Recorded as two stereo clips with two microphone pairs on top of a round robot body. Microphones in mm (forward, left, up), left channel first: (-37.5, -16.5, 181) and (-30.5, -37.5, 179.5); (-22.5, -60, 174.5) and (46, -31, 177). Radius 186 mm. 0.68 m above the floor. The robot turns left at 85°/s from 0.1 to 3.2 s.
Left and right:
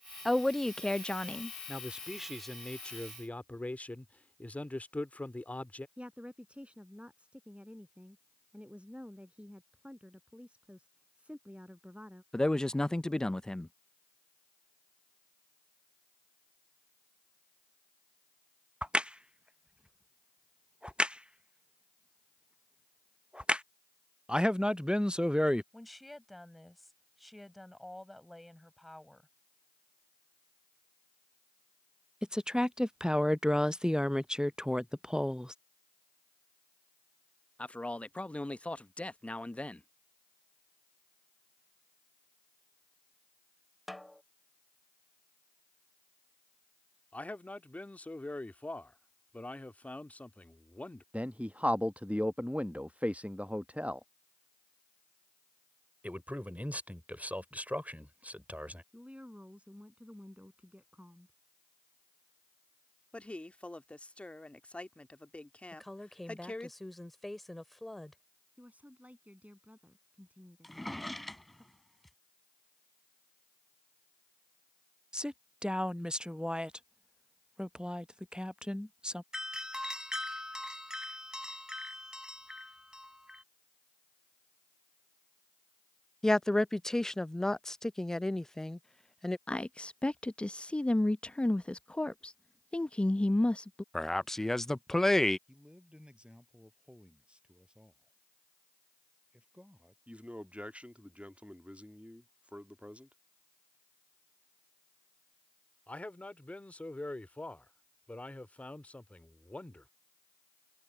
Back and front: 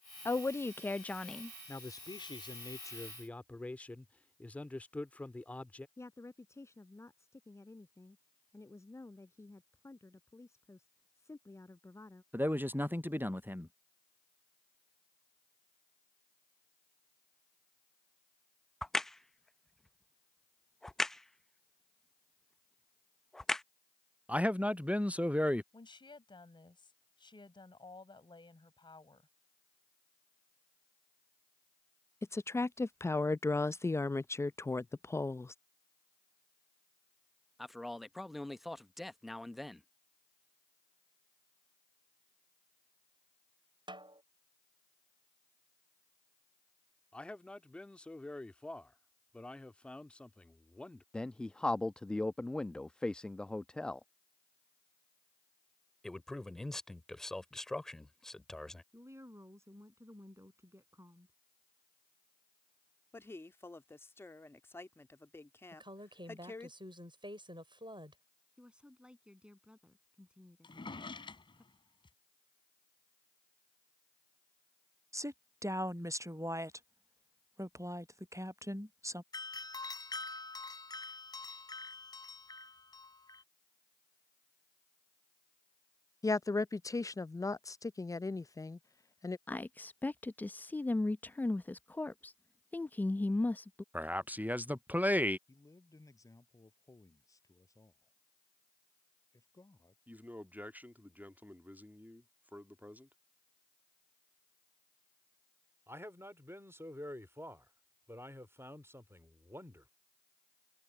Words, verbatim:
Oh, what do you care, Johnny? Now, the species and nature of the operation is understood from the object. He had the reputation of not sticking at anything, and it was known that he had plundered a police post simply out of bravado. But there was just nothing to be done with him. I have not been so very... When she had done this, she had done all that lay in her power. Its attractive power draws the armature toward the poles. After all, they probably only thought of death now and then. I have not been so very far, but I have found something wonderful. Then he hobbled to the open window facing the hotel. It would prove an instinct of self-destruction, said Tarzan. Julia rose and went to the window to get calmed. But he, full of the stir and excitement of a big camp, the color came back carried... to Susan's face in a flood. You are so like your dear brother, continued it. Sit down, Mister Wyatt, replied the captain. Some... He had the reputation of not sticking at anything, and it... I expected to see them return with his corpse, thinking he must... Bl- Perhaps he has the plague. He lived an example of holiness to us all. If God... You've no objection to the gentleman visiting you for the present? I have not been so very far, but I have found something wonderful.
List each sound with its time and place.
0.2 s a woman speaking: 145° right; by 1.6 s 105° left
1.7 s a man speaking: 100° right; by 5.9 s 130° left
6.0 s a woman speaking: 105° right
12.3 s a man speaking: 65° left
18.8 s a crack: 75° right
24.3 s a man speaking: 45° right
25.7 s a woman speaking: 155° right
32.2 s a woman speaking: 115° right
37.6 s a man speaking: 110° left
43.9 s a snare drum: 20° left
47.1 s a man speaking: 125° left
51.1 s a man speaking: 80° right
56.0 s a man speaking: 75° right
58.9 s a woman speaking: 30° right
63.1 s a woman speaking: 145° left
65.7 s a woman speaking: 25° left
68.6 s a woman speaking: 55° right
70.6 s a drawer: 160° right
75.1 s a woman speaking: 25° right
79.3 s a doorbell: 130° right
86.2 s a woman speaking: straight behind
89.5 s a woman speaking: 145° left
93.9 s a man speaking: 50° left
95.5 s a man speaking: 115° right
100.1 s a man speaking: 45° right
105.9 s a man speaking: 80° left